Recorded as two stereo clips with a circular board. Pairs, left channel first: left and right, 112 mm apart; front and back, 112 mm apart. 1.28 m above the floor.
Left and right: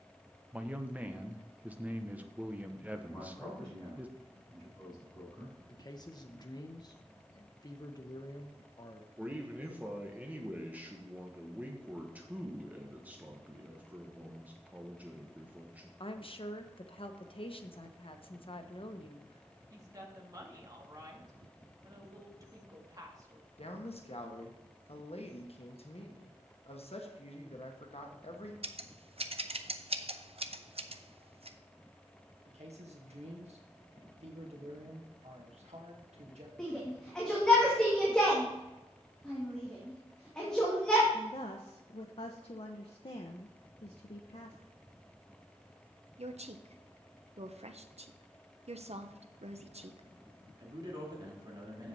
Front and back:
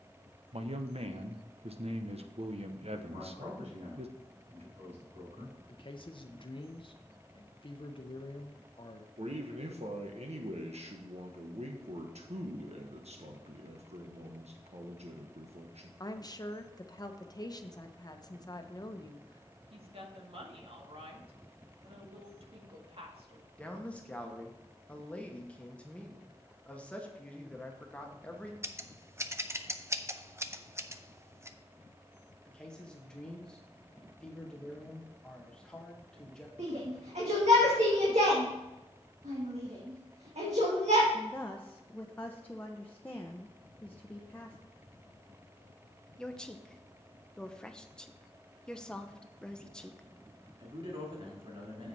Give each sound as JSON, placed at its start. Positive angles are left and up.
{"t": 0.5, "sound": "a man speaking", "azimuth_deg": -165, "distance_m": 0.9}
{"t": 3.1, "sound": "a man speaking", "azimuth_deg": 175, "distance_m": 5.0}
{"t": 5.7, "sound": "a man speaking", "azimuth_deg": 40, "distance_m": 0.7}
{"t": 9.2, "sound": "a man speaking", "azimuth_deg": -165, "distance_m": 1.1}
{"t": 16.0, "sound": "a woman speaking", "azimuth_deg": 55, "distance_m": 0.9}
{"t": 19.7, "sound": "a woman speaking", "azimuth_deg": -145, "distance_m": 1.8}
{"t": 23.6, "sound": "a man speaking", "azimuth_deg": 80, "distance_m": 1.2}
{"t": 28.6, "sound": "scissors", "azimuth_deg": -115, "distance_m": 0.6}
{"t": 32.5, "sound": "a man speaking", "azimuth_deg": -85, "distance_m": 1.8}
{"t": 36.6, "sound": "a shout", "azimuth_deg": 175, "distance_m": 2.0}
{"t": 41.1, "sound": "a woman speaking", "azimuth_deg": 75, "distance_m": 0.8}
{"t": 46.2, "sound": "a woman speaking", "azimuth_deg": -85, "distance_m": 0.8}
{"t": 50.6, "sound": "a man speaking", "azimuth_deg": -140, "distance_m": 3.0}